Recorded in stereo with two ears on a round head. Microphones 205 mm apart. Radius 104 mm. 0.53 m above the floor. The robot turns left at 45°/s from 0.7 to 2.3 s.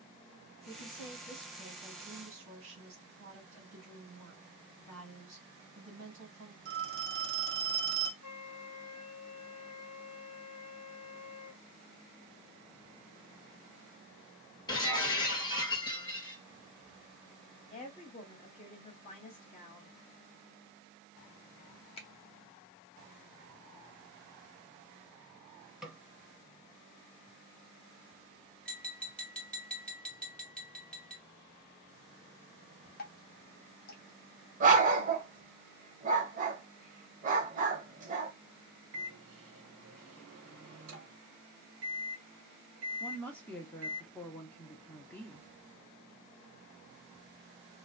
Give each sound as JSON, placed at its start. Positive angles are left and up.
{"t": 0.7, "sound": "a woman speaking", "azimuth_deg": -15, "distance_m": 1.7}
{"t": 6.7, "sound": "a phone ringing", "side_deg": -40, "distance_m": 1.1}
{"t": 8.2, "sound": "a flute", "side_deg": 75, "distance_m": 0.8}
{"t": 14.7, "sound": "breaking glass", "side_deg": 20, "distance_m": 0.9}
{"t": 17.7, "sound": "a woman speaking", "side_deg": 25, "distance_m": 0.9}
{"t": 22.0, "sound": "a finger snap", "side_deg": 25, "distance_m": 0.7}
{"t": 25.8, "sound": "a snare drum", "side_deg": 0, "distance_m": 0.7}
{"t": 28.6, "sound": "tapping", "side_deg": 5, "distance_m": 1.0}
{"t": 33.0, "sound": "dripping", "side_deg": 40, "distance_m": 0.7}
{"t": 34.6, "sound": "a dog barking", "side_deg": -35, "distance_m": 0.8}
{"t": 38.9, "sound": "a microwave", "side_deg": -60, "distance_m": 1.7}
{"t": 43.0, "sound": "a woman speaking", "side_deg": 5, "distance_m": 0.6}